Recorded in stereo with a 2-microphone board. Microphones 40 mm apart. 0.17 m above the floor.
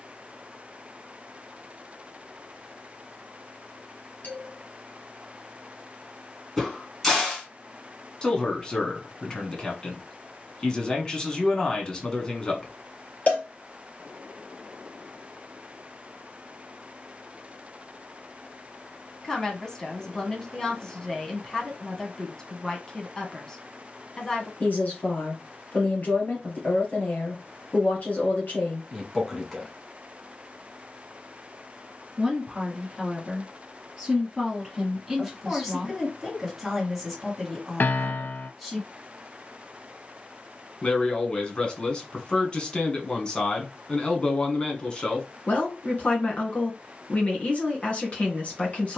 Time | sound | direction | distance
4.2 | a man speaking | 40° left (ahead or behind) | 3 m
6.6 | a crack | 10° left (ahead or behind) | 2 m
8.2 | a man speaking | 25° left (ahead or behind) | 1.6 m
13.3 | a cowbell | 40° left (ahead or behind) | 3 m
19.2 | a woman speaking | 20° left (ahead or behind) | 1.2 m
24.6 | a woman speaking | 45° left (ahead or behind) | 3 m
28.9 | a man speaking | 5° left (ahead or behind) | 1.2 m
32.2 | a woman speaking | centre (ahead or behind) | 1.6 m
35.2 | a woman speaking | 5° left (ahead or behind) | 1.5 m
37.8 | a piano | 50° left (ahead or behind) | 0.6 m
40.8 | a man speaking | 25° left (ahead or behind) | 1.4 m
45.5 | a woman speaking | 35° left (ahead or behind) | 1.8 m